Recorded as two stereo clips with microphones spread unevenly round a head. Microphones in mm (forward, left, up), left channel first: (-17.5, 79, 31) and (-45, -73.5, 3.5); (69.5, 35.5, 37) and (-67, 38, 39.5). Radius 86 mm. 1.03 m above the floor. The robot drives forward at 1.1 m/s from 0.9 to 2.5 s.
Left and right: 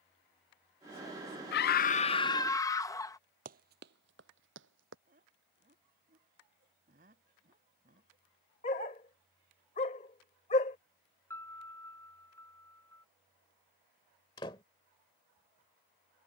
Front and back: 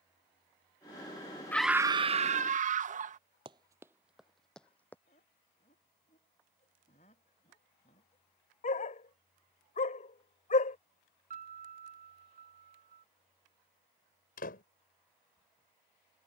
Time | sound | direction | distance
1.5 | a scream | 75° left | ?
3.5 | running footsteps | 125° right | ?
5.1 | laughter | 55° right | ?
8.6 | a dog barking | 30° left | ?
11.3 | a piano | 150° left | ?
14.4 | a door slam | 15° left | ?